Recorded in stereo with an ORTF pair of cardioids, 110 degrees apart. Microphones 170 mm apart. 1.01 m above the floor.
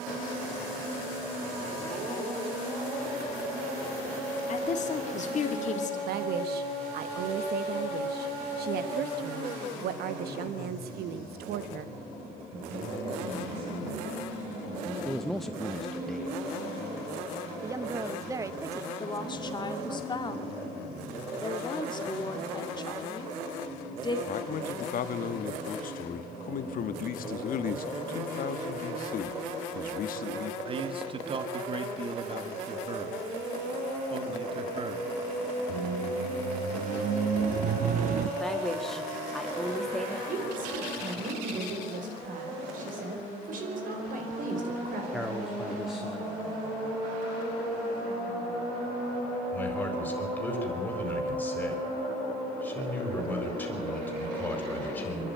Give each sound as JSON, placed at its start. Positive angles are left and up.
{"t": 4.5, "sound": "a woman speaking", "azimuth_deg": 45, "distance_m": 2.5}
{"t": 6.1, "sound": "a woman speaking", "azimuth_deg": -70, "distance_m": 1.1}
{"t": 12.5, "sound": "a man speaking", "azimuth_deg": -70, "distance_m": 8.0}
{"t": 15.1, "sound": "a man speaking", "azimuth_deg": 0, "distance_m": 0.7}
{"t": 17.6, "sound": "a woman speaking", "azimuth_deg": -20, "distance_m": 0.7}
{"t": 19.0, "sound": "a woman speaking", "azimuth_deg": 25, "distance_m": 2.5}
{"t": 24.3, "sound": "a man speaking", "azimuth_deg": 55, "distance_m": 1.3}
{"t": 30.6, "sound": "a man speaking", "azimuth_deg": -30, "distance_m": 1.4}
{"t": 35.7, "sound": "a squeak", "azimuth_deg": -50, "distance_m": 0.9}
{"t": 38.4, "sound": "a woman speaking", "azimuth_deg": 0, "distance_m": 2.5}
{"t": 40.3, "sound": "a woman speaking", "azimuth_deg": -55, "distance_m": 5.0}
{"t": 45.1, "sound": "a man speaking", "azimuth_deg": 0, "distance_m": 2.0}
{"t": 49.5, "sound": "a man speaking", "azimuth_deg": 10, "distance_m": 4.5}